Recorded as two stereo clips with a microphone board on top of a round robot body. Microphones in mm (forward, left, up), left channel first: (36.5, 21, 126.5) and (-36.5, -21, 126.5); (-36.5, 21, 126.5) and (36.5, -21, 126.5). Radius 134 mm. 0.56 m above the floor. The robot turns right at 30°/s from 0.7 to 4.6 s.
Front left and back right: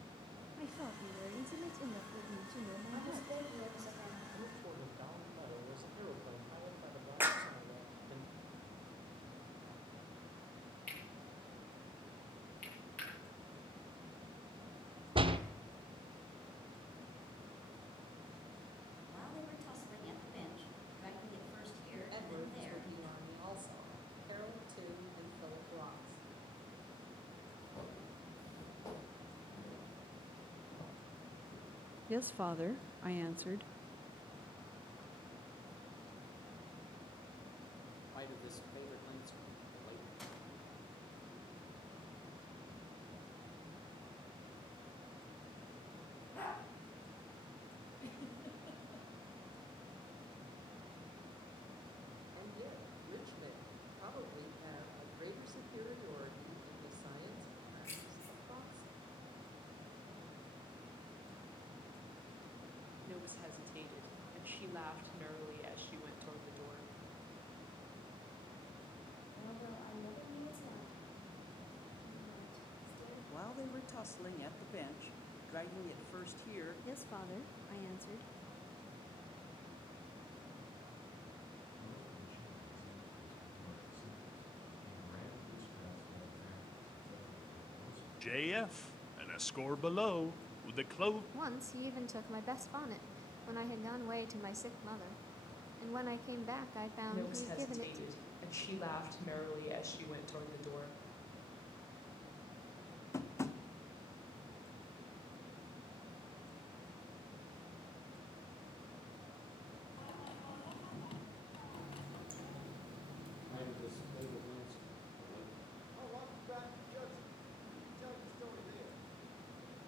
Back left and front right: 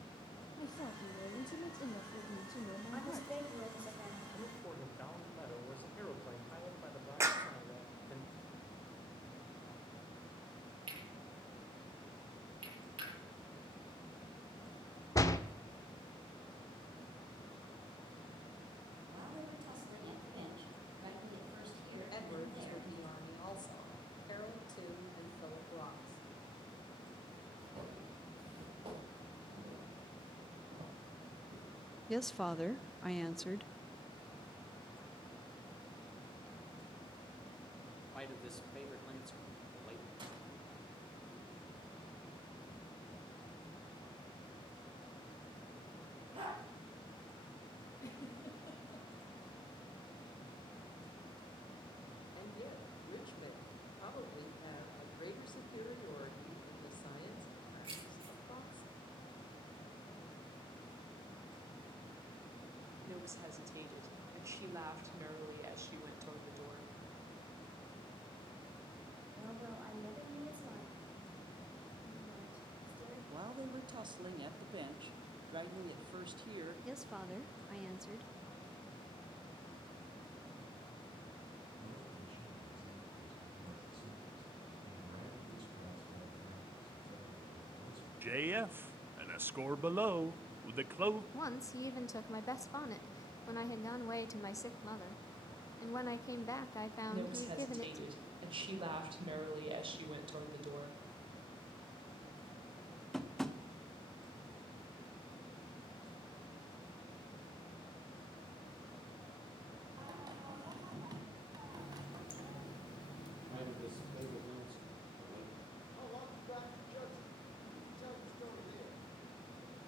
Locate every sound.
0.6 s a woman speaking: 130° left, 1.1 m; by 3.9 s 135° right, 1.1 m
2.9 s a woman speaking: 130° right, 3.5 m; by 4.2 s 90° right, 3.5 m
4.3 s a man speaking: 145° right, 2.5 m; by 8.2 s 140° right, 2.5 m
7.2 s a clap: 85° right, 2 m
10.9 s cutlery clinking: 45° right, 9 m
15.2 s a door slam: 160° right, 1.1 m
19.1 s a woman speaking: 60° right, 6 m
22.1 s a woman speaking: straight behind, 2.5 m
27.6 s footsteps: 25° right, 7.5 m; by 31.6 s 20° right, 9.5 m
32.1 s a woman speaking: 130° right, 0.6 m
38.1 s a man speaking: 65° left, 2 m
40.2 s a gunshot: 60° right, 4 m
46.3 s a dog barking: 40° right, 6 m
48.0 s a giggle: 90° left, 5.5 m
52.4 s a woman speaking: 175° left, 2 m
57.8 s keys jangling: 30° right, 9 m
63.0 s a woman speaking: 85° right, 2 m
69.3 s a woman speaking: 45° left, 4 m
73.3 s a woman speaking: 30° right, 1.3 m
76.8 s a woman speaking: 45° left, 1.0 m
81.8 s a man speaking: 30° right, 9.5 m
88.2 s a man speaking: 50° right, 0.6 m
91.3 s a woman speaking: 175° left, 1.2 m
97.1 s a woman speaking: 25° right, 2.5 m
103.1 s tapping: 65° left, 1.5 m
110.0 s singing: 15° left, 1.8 m
111.7 s a running tap: 175° right, 2.5 m
113.5 s a man speaking: 5° right, 7 m
115.9 s a man speaking: 150° left, 4 m